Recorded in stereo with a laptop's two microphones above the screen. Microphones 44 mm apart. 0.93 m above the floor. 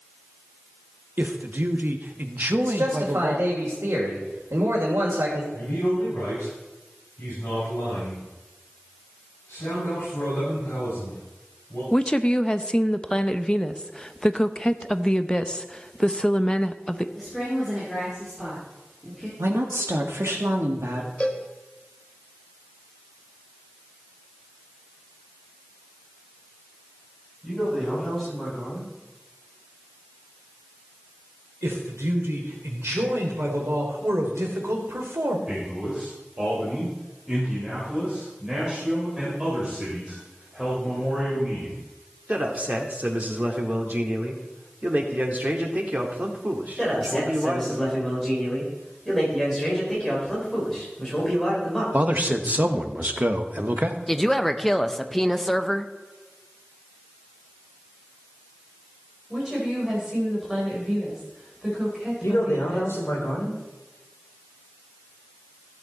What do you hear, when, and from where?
1.2 s a man speaking: 45° right (ahead or behind), 1.3 m
2.6 s a man speaking: 80° right, 3 m
5.5 s a man speaking: 70° left (ahead or behind), 6.5 m
11.9 s a woman speaking: 25° left (ahead or behind), 0.7 m
17.1 s a woman speaking: 5° left (ahead or behind), 2.5 m
19.4 s a woman speaking: 70° right (ahead or behind), 1.8 m
21.2 s a cowbell: 30° left (ahead or behind), 2.5 m
27.4 s a man speaking: 5° left (ahead or behind), 6.5 m
31.6 s a man speaking: 85° right, 2.5 m
35.5 s a man speaking: 25° right (ahead or behind), 3 m
42.3 s a man speaking: 35° right (ahead or behind), 2 m
46.8 s a man speaking: 10° left (ahead or behind), 3.5 m
51.9 s a man speaking: 35° right (ahead or behind), 1.1 m
54.1 s a woman speaking: 10° left (ahead or behind), 0.5 m
59.3 s a woman speaking: 15° right (ahead or behind), 3.5 m
62.2 s a man speaking: 75° left (ahead or behind), 3.5 m